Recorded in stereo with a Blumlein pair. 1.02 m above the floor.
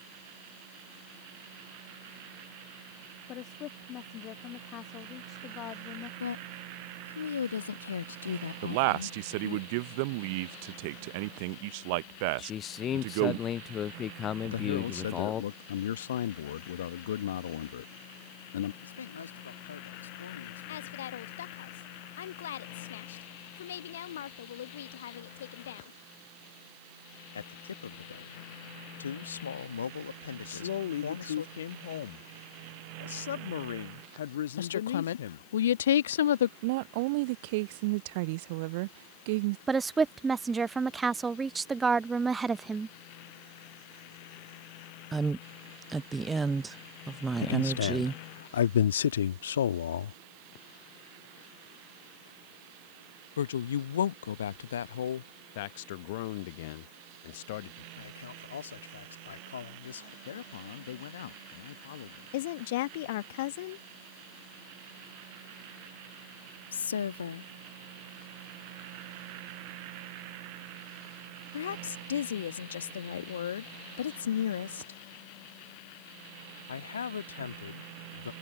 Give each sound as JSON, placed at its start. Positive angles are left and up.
{"t": 3.3, "sound": "a woman speaking", "azimuth_deg": 35}
{"t": 6.2, "sound": "a woman speaking", "azimuth_deg": 70}
{"t": 8.6, "sound": "a man speaking", "azimuth_deg": -45}
{"t": 12.4, "sound": "a man speaking", "azimuth_deg": 30}
{"t": 14.4, "sound": "a man speaking", "azimuth_deg": 60}
{"t": 18.8, "sound": "a man speaking", "azimuth_deg": 70}
{"t": 20.7, "sound": "a woman speaking", "azimuth_deg": 60}
{"t": 27.4, "sound": "a man speaking", "azimuth_deg": 70}
{"t": 30.4, "sound": "a woman speaking", "azimuth_deg": 60}
{"t": 34.6, "sound": "a woman speaking", "azimuth_deg": 60}
{"t": 36.6, "sound": "a woman speaking", "azimuth_deg": -50}
{"t": 39.7, "sound": "a woman speaking", "azimuth_deg": -10}
{"t": 45.1, "sound": "a woman speaking", "azimuth_deg": -10}
{"t": 47.4, "sound": "a man speaking", "azimuth_deg": 65}
{"t": 53.4, "sound": "a woman speaking", "azimuth_deg": 65}
{"t": 55.5, "sound": "a man speaking", "azimuth_deg": 50}
{"t": 58.0, "sound": "a man speaking", "azimuth_deg": 65}
{"t": 60.2, "sound": "a man speaking", "azimuth_deg": 60}
{"t": 62.3, "sound": "a woman speaking", "azimuth_deg": 50}
{"t": 66.7, "sound": "a woman speaking", "azimuth_deg": 65}
{"t": 71.5, "sound": "a woman speaking", "azimuth_deg": 65}
{"t": 76.7, "sound": "a man speaking", "azimuth_deg": 65}